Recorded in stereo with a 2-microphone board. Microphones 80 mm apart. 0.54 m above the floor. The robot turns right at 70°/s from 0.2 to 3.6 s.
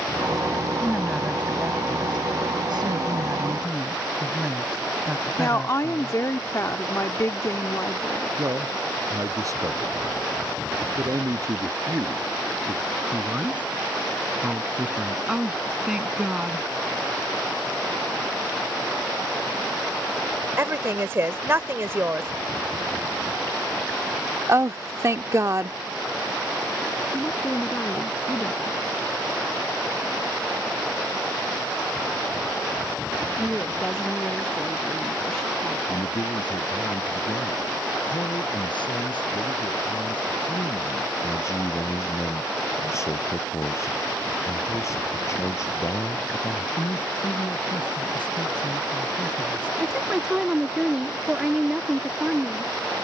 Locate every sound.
0.8 s a woman speaking: 155° left; by 6.2 s 10° right
5.4 s a woman speaking: 35° left (ahead or behind)
8.4 s a man speaking: 45° right (ahead or behind)
13.1 s a man speaking: 20° right (ahead or behind)
15.3 s a woman speaking: 10° right (ahead or behind)
20.6 s a woman speaking: 30° right (ahead or behind)
24.5 s a woman speaking: 40° right (ahead or behind)
27.1 s a woman speaking: 20° left (ahead or behind)
33.4 s a woman speaking: 10° left (ahead or behind)
35.9 s a man speaking: 75° left (ahead or behind)
41.2 s a man speaking: 35° left (ahead or behind)
46.8 s a man speaking: 80° left
49.8 s a woman speaking: 10° right (ahead or behind)